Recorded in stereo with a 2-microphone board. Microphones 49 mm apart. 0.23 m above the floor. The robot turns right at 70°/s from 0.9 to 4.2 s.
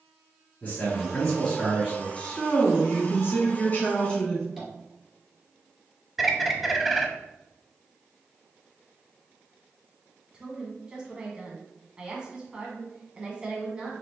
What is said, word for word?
The seven principal stars. So, you consider your childhood a Told him just what I'd done. I asked his pardon, and I said I would not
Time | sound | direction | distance
0.6 | a man speaking | 120° left | 1.8 m
2.2 | a woman speaking | 20° left | 2 m
4.6 | tapping | 5° right (ahead or behind) | 1.9 m
6.2 | a bird | centre (ahead or behind) | 0.5 m
10.3 | a woman speaking | 20° right (ahead or behind) | 1.6 m